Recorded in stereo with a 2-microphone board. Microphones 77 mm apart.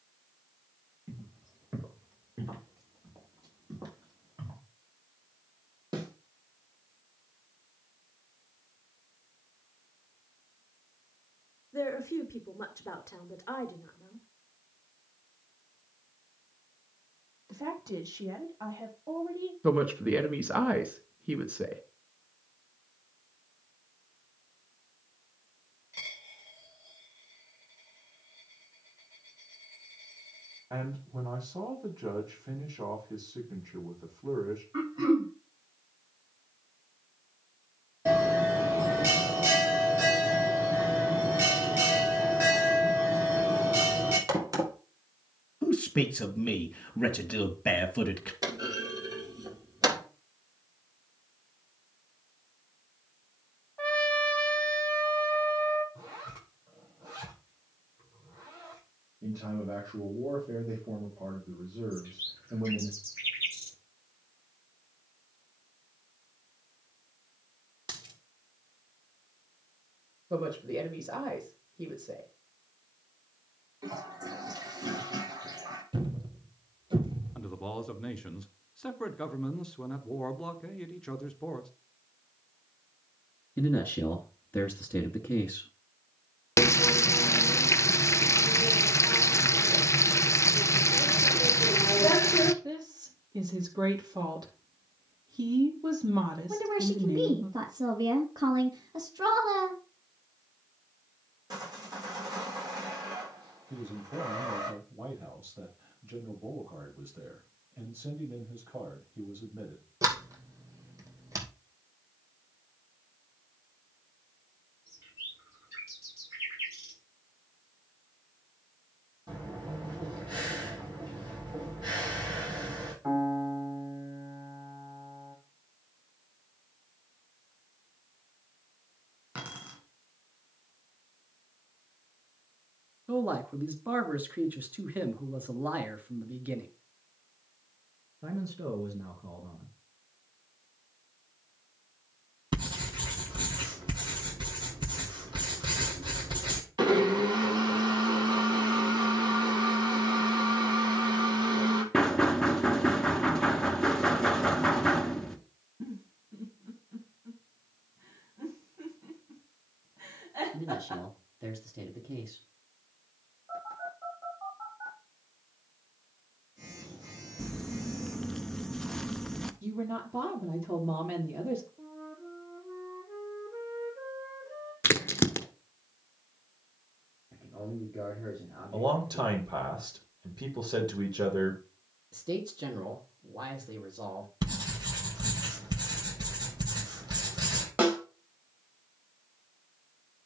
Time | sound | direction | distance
1.1 | footsteps | 40° right (ahead or behind) | 7 m
5.9 | a snare drum | 65° right (ahead or behind) | 4 m
11.7 | a woman speaking | 35° left (ahead or behind) | 1.7 m
17.5 | a woman speaking | 50° right (ahead or behind) | 2 m
19.6 | a woman speaking | 20° right (ahead or behind) | 1.3 m
25.9 | a dropped coin | 40° right (ahead or behind) | 6 m
30.7 | a man speaking | 55° right (ahead or behind) | 6.5 m
34.7 | throat clearing | 55° right (ahead or behind) | 7 m
38.0 | a bell | 30° right (ahead or behind) | 3 m
44.3 | a crack | 50° right (ahead or behind) | 2.5 m
45.6 | a man speaking | 15° left (ahead or behind) | 1.8 m
48.4 | a clunk | 55° right (ahead or behind) | 2.5 m
53.8 | a trumpet | 15° left (ahead or behind) | 1.6 m
56.0 | a zipper | 45° right (ahead or behind) | 7.5 m
59.2 | a man speaking | 45° right (ahead or behind) | 5 m
61.9 | a bird | 35° right (ahead or behind) | 8 m
67.9 | a dropped coin | 85° right | 2.5 m
70.3 | a woman speaking | 60° right (ahead or behind) | 4.5 m
73.8 | a toilet flushing | 55° right (ahead or behind) | 1.7 m
75.9 | a thud | 90° right | 1.1 m
77.3 | a man speaking | 10° left (ahead or behind) | 1.2 m
83.6 | a man speaking | 20° left (ahead or behind) | 1.4 m
86.6 | frying | 40° left (ahead or behind) | 0.5 m
92.6 | a woman speaking | 60° right (ahead or behind) | 3 m
96.5 | a woman speaking | 60° right (ahead or behind) | 2 m
101.5 | sawing | 55° right (ahead or behind) | 5.5 m
103.7 | a man speaking | 30° right (ahead or behind) | 4.5 m
110.0 | a sliding door | 45° right (ahead or behind) | 2 m
114.9 | a bird | 40° right (ahead or behind) | 4.5 m
119.3 | breathing | 65° right (ahead or behind) | 4 m
123.0 | a piano | 30° right (ahead or behind) | 5 m
129.3 | keys jangling | 25° right (ahead or behind) | 4 m
133.1 | a man speaking | 25° right (ahead or behind) | 1.3 m
138.2 | a man speaking | 45° right (ahead or behind) | 2 m
142.5 | writing | 80° right | 2.5 m
146.8 | a blender | 70° right (ahead or behind) | 2 m
151.9 | knocking | 5° left (ahead or behind) | 1.0 m
155.8 | a giggle | 35° right (ahead or behind) | 7 m
160.5 | a man speaking | 35° right (ahead or behind) | 3.5 m
163.5 | a phone buzzing | 50° right (ahead or behind) | 5 m
167.4 | crumpling | 5° left (ahead or behind) | 0.6 m
169.6 | a woman speaking | 30° right (ahead or behind) | 3 m
171.8 | a flute | 40° right (ahead or behind) | 4 m
174.8 | a crack | 30° left (ahead or behind) | 1.0 m
177.3 | a man speaking | 30° right (ahead or behind) | 3.5 m
178.7 | a man speaking | 65° right (ahead or behind) | 3 m
182.1 | a man speaking | 60° right (ahead or behind) | 3 m
184.4 | writing | 65° right (ahead or behind) | 3 m
187.8 | a snare drum | 25° right (ahead or behind) | 3.5 m